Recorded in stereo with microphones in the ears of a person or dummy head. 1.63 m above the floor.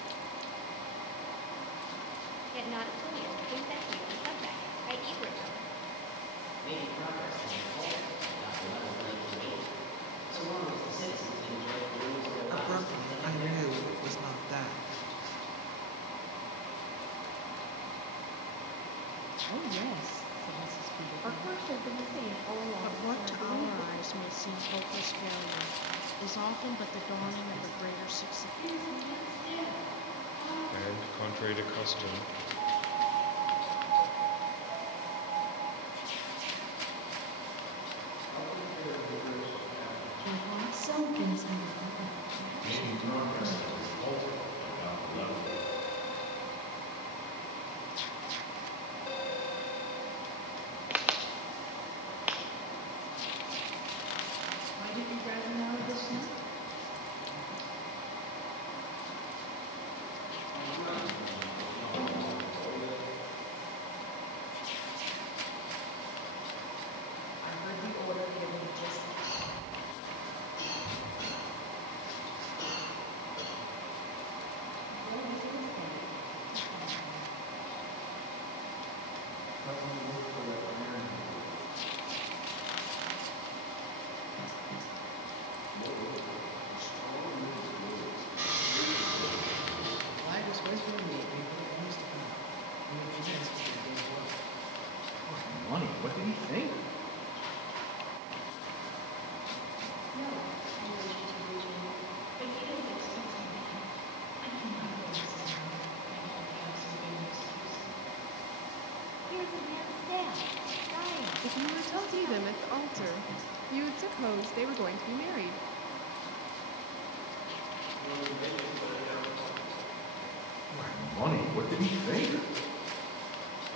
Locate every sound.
2.5 s a woman speaking: 5° right (ahead or behind), 2 m
6.6 s a man speaking: 15° left (ahead or behind), 5.5 m
12.5 s a woman speaking: 85° right, 1.1 m
19.5 s a woman speaking: 60° right (ahead or behind), 0.8 m
21.2 s a woman speaking: 10° right (ahead or behind), 0.8 m
22.8 s a woman speaking: 50° left (ahead or behind), 0.6 m
28.6 s a woman speaking: 35° left (ahead or behind), 5.5 m
30.7 s a man speaking: 45° left (ahead or behind), 1.0 m
32.6 s a piano: 30° right (ahead or behind), 0.6 m
38.3 s a man speaking: 70° left (ahead or behind), 4 m
40.2 s a woman speaking: 60° right (ahead or behind), 2.5 m
42.6 s a man speaking: 50° left (ahead or behind), 8 m
45.5 s a phone ringing: 45° left (ahead or behind), 2.0 m
50.9 s a crack: 5° right (ahead or behind), 0.8 m
54.8 s a woman speaking: 20° right (ahead or behind), 2.5 m
60.5 s a man speaking: 75° left (ahead or behind), 3.5 m
61.9 s a snare drum: 40° left (ahead or behind), 3.5 m
67.4 s a woman speaking: 50° left (ahead or behind), 2 m
69.2 s a cough: 20° left (ahead or behind), 7 m
74.9 s a woman speaking: 70° right (ahead or behind), 3.5 m
79.6 s a man speaking: 15° right (ahead or behind), 6 m
85.7 s a man speaking: 80° left, 3.5 m
88.4 s sawing: 15° right (ahead or behind), 6 m
90.1 s a man speaking: 75° right (ahead or behind), 1.9 m
95.3 s a man speaking: 15° right (ahead or behind), 1.9 m
100.1 s a woman speaking: 40° right (ahead or behind), 7.5 m
102.4 s a woman speaking: 10° right (ahead or behind), 7 m
109.3 s a woman speaking: 15° right (ahead or behind), 1.6 m
111.4 s a woman speaking: 60° right (ahead or behind), 0.6 m
118.0 s a man speaking: 85° left, 7 m
120.7 s a man speaking: 15° left (ahead or behind), 2.5 m